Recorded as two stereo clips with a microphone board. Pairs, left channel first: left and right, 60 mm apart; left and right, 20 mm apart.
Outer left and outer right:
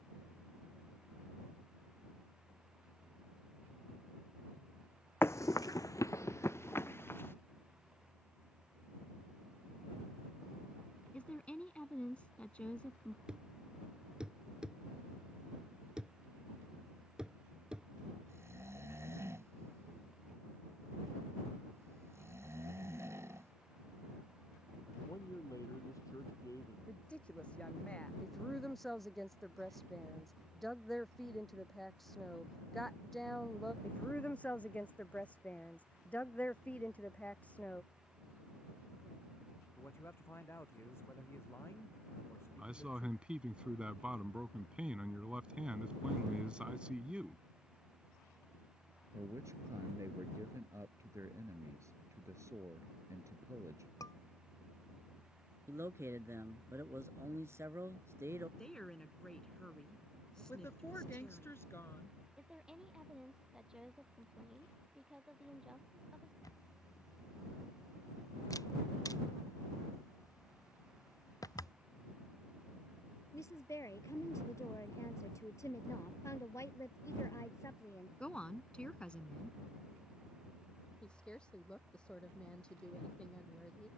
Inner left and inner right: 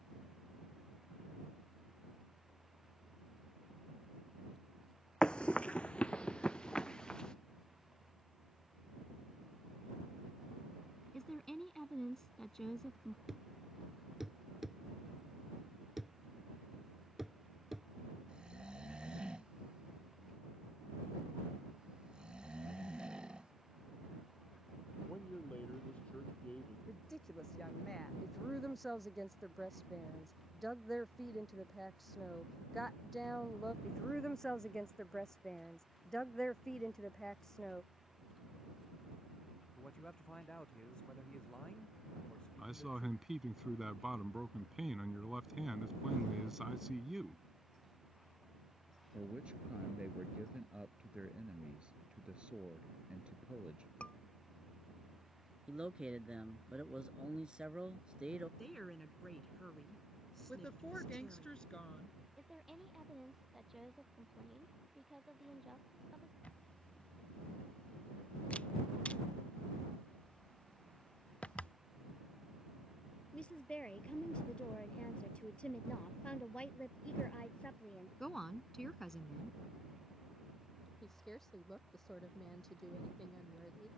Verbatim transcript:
Is there any evidence that Joseph... One year later, this church gave a... ridiculous young man. They threw themselves against their breastbands, dug their feet into the packed snow, got down low. They threw themselves against their breastbands, dug their feet into the packed snow. What you have to find out is whether he is lying or... I saw him peeping through that bottom broken pane on your left hand as plainly as I see you. For which crime they were given up to their enemies, to the sword, and to pillage. He located them, but it was only several stayed... They are in a great hurry. With the four gangsters gone. Is there any evidence that Joseph complained because of the injustice of his... Missus Barry, coming to the door in answer to a timid knock, found a white-lipped, eager-eyed suppliant. Go on, to your cousin then. He scarcely looked the sort of man to do anything unworthy.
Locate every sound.
5.2 s running footsteps: 40° left (ahead or behind)
11.1 s a woman speaking: 20° left (ahead or behind)
13.3 s a thud: 15° right (ahead or behind)
18.3 s snoring: 50° right (ahead or behind)
25.1 s a man speaking: 70° left (ahead or behind)
26.9 s a woman speaking: 20° left (ahead or behind)
28.2 s a woman speaking: 5° left (ahead or behind)
33.8 s a woman speaking: 25° left (ahead or behind)
39.8 s a man speaking: 45° left (ahead or behind)
42.6 s a man speaking: 20° right (ahead or behind)
49.1 s a man speaking: 60° right (ahead or behind)
54.0 s a scream: 85° left
55.7 s a man speaking: 50° right (ahead or behind)
58.6 s a woman speaking: 15° left (ahead or behind)
60.5 s a woman speaking: 45° left (ahead or behind)
62.4 s a woman speaking: 10° right (ahead or behind)
66.4 s a camera shutter: 90° left
73.3 s a woman speaking: 60° left (ahead or behind)
78.2 s a woman speaking: 15° left (ahead or behind)
81.0 s a woman speaking: 15° left (ahead or behind)